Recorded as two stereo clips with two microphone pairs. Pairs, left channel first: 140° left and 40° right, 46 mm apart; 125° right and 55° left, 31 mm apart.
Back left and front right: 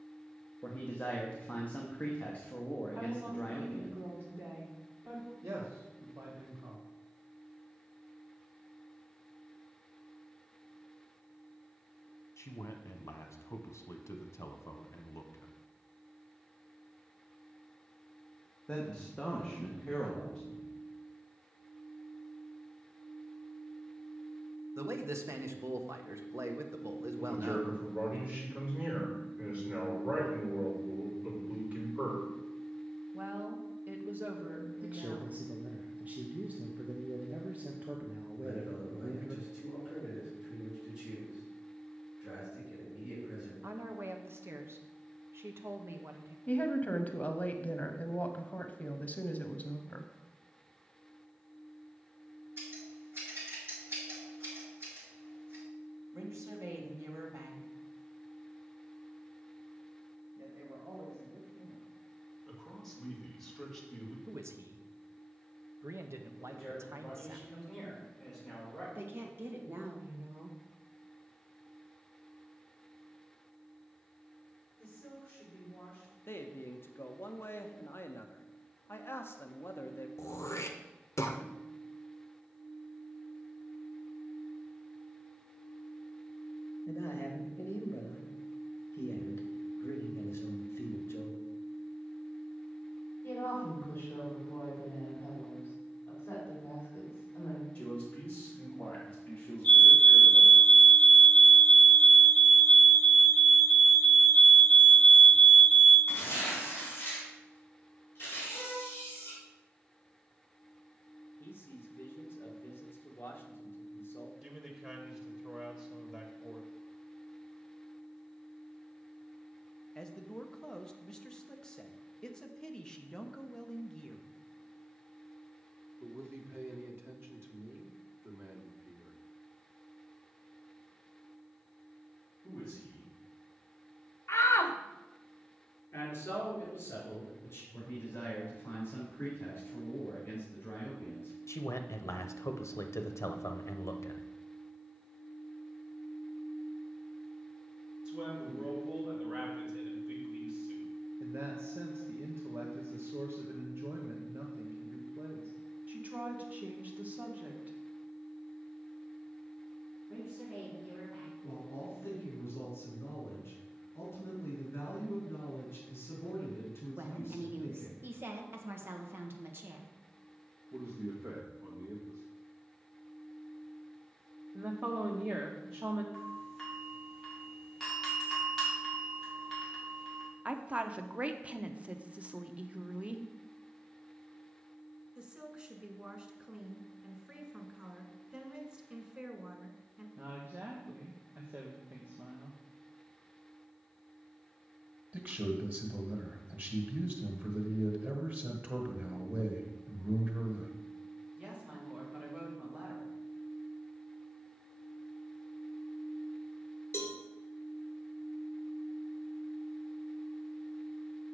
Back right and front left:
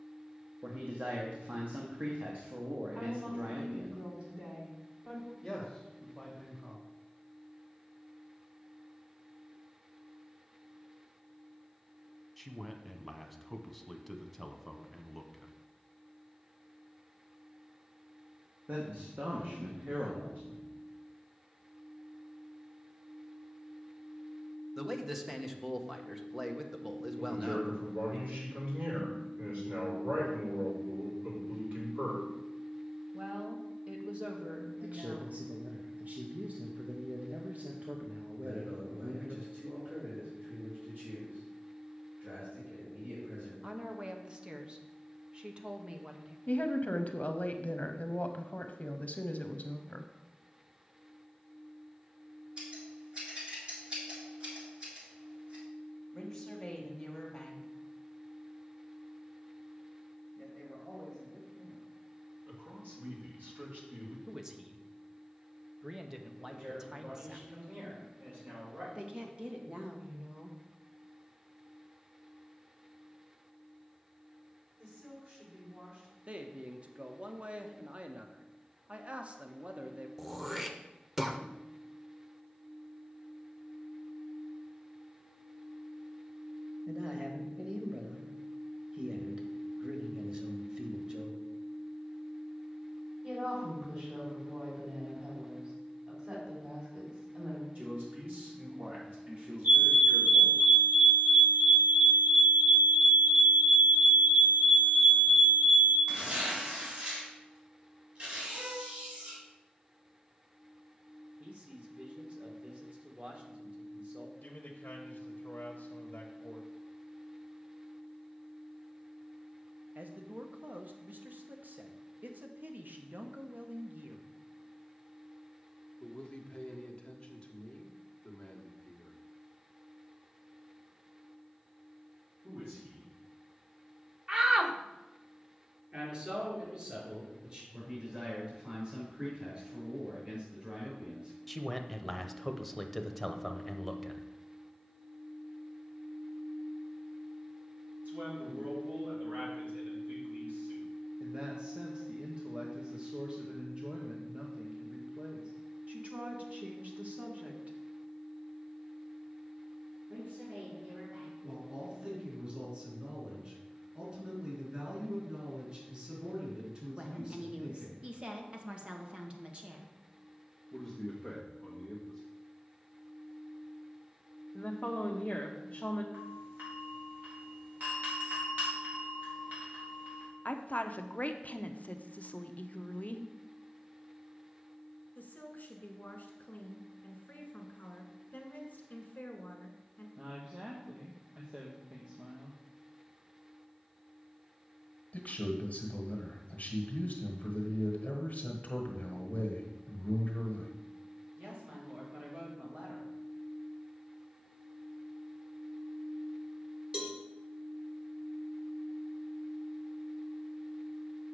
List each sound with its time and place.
0.6 s a man speaking: 80° left, 1.1 m
2.9 s a woman speaking: 5° left, 4 m
5.4 s a man speaking: 35° right, 1.8 m
12.4 s a man speaking: 145° left, 1.0 m
18.7 s a man speaking: 65° left, 1.3 m
24.8 s a man speaking: 30° right, 0.9 m
27.2 s a man speaking: 25° left, 4.5 m
33.1 s a woman speaking: 5° left, 1.4 m
34.8 s a man speaking: 15° left, 0.8 m
38.4 s a man speaking: 35° left, 4.5 m
43.6 s a woman speaking: 10° right, 0.9 m
46.5 s a woman speaking: 165° right, 0.7 m
52.6 s scissors: straight ahead, 4.5 m
56.1 s a woman speaking: 55° right, 1.6 m
60.4 s a man speaking: 30° right, 2 m
62.5 s a man speaking: 55° left, 2 m
64.3 s a man speaking: 20° right, 0.8 m
66.4 s a man speaking: 55° left, 4.5 m
69.0 s a woman speaking: straight ahead, 1.4 m
74.8 s a woman speaking: 75° left, 4 m
76.3 s a man speaking: 105° left, 0.7 m
80.2 s throat clearing: 135° left, 0.7 m
86.9 s a man speaking: 110° left, 1.7 m
93.2 s a woman speaking: 95° left, 3.5 m
97.8 s a man speaking: 75° left, 3.5 m
99.6 s a fire alarm: 70° left, 5 m
106.1 s tearing paper: 90° left, 3.5 m
108.5 s a violin: 80° left, 1.6 m
111.4 s a man speaking: 100° left, 1.5 m
114.4 s a man speaking: 100° right, 1.1 m
120.0 s a man speaking: 65° left, 0.8 m
126.0 s a man speaking: 70° right, 1.2 m
132.4 s a man speaking: 75° left, 3 m
134.3 s a shout: 115° left, 0.8 m
135.9 s a man speaking: 110° left, 3.5 m
137.7 s a man speaking: 100° left, 4 m
141.5 s a man speaking: 145° left, 0.8 m
148.1 s a man speaking: 30° left, 3.5 m
151.2 s a man speaking: 5° right, 0.9 m
155.9 s a woman speaking: 15° left, 1.4 m
160.1 s a woman speaking: 35° left, 3 m
161.4 s a man speaking: 105° left, 4 m
167.0 s a woman speaking: straight ahead, 1.2 m
170.7 s a man speaking: 35° right, 1.2 m
174.6 s a woman speaking: 75° right, 0.9 m
176.1 s a doorbell: 55° left, 2.5 m
180.4 s a woman speaking: 95° right, 0.6 m
185.2 s a woman speaking: 105° right, 1.5 m
190.2 s a woman speaking: straight ahead, 1.1 m
195.1 s a man speaking: 90° right, 1.5 m
201.4 s a woman speaking: 25° left, 2.5 m
206.9 s a cowbell: 110° left, 1.4 m